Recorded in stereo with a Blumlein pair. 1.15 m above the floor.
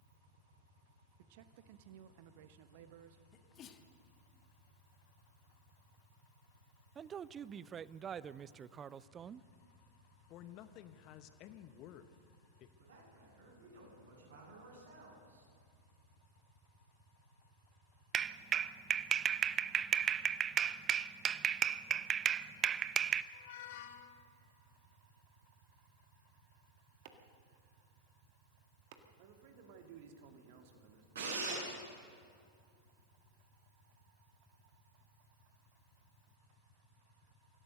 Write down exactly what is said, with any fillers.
We checked the continual emigration of laborers. And don't you be frightened either, Mister Cardlestone. For nothing has any worth. If for that matter, we don't know much about her ourselves. I'm afraid that my duties call me elsewhere, Mister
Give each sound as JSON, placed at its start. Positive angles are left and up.
{"t": 1.2, "sound": "a man speaking", "azimuth_deg": -50, "distance_m": 1.1}
{"t": 3.3, "sound": "a sneeze", "azimuth_deg": 30, "distance_m": 1.6}
{"t": 7.0, "sound": "a man speaking", "azimuth_deg": -25, "distance_m": 0.5}
{"t": 10.3, "sound": "a man speaking", "azimuth_deg": 40, "distance_m": 1.1}
{"t": 12.8, "sound": "a man speaking", "azimuth_deg": -65, "distance_m": 9.0}
{"t": 18.1, "sound": "a clap", "azimuth_deg": -25, "distance_m": 0.6}
{"t": 23.3, "sound": "a squeak", "azimuth_deg": 55, "distance_m": 1.4}
{"t": 27.1, "sound": "chopping", "azimuth_deg": -50, "distance_m": 1.9}
{"t": 29.2, "sound": "a man speaking", "azimuth_deg": -50, "distance_m": 2.5}
{"t": 31.1, "sound": "a drill", "azimuth_deg": -65, "distance_m": 10.0}